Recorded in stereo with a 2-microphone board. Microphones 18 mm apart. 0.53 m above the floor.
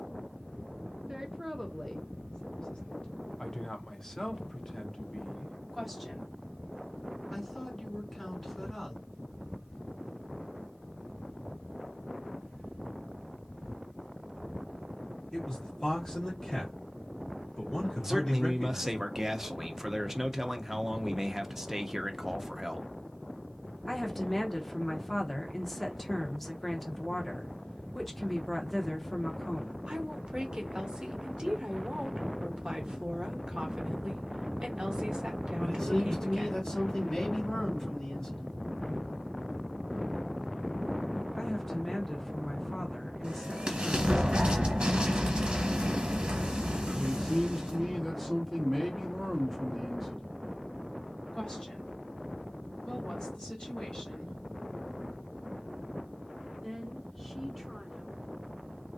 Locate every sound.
1.1 s a woman speaking: 35° right (ahead or behind), 0.8 m; by 3.3 s 60° left (ahead or behind), 1.3 m
3.4 s a man speaking: 30° left (ahead or behind), 0.7 m
5.7 s a woman speaking: centre (ahead or behind), 1.3 m
7.3 s a woman speaking: 10° left (ahead or behind), 1.9 m
15.3 s a man speaking: 25° left (ahead or behind), 1.4 m
18.0 s a man speaking: 20° right (ahead or behind), 0.6 m
23.9 s a woman speaking: 10° left (ahead or behind), 0.7 m
29.9 s a woman speaking: 45° right (ahead or behind), 0.9 m
35.6 s a man speaking: 35° left (ahead or behind), 1.5 m
41.4 s a woman speaking: 20° left (ahead or behind), 0.7 m
43.2 s an explosion: 70° right (ahead or behind), 1.0 m
47.0 s a man speaking: 5° left (ahead or behind), 0.8 m
51.3 s a woman speaking: 40° left (ahead or behind), 1.4 m
56.6 s a woman speaking: 10° left (ahead or behind), 1.3 m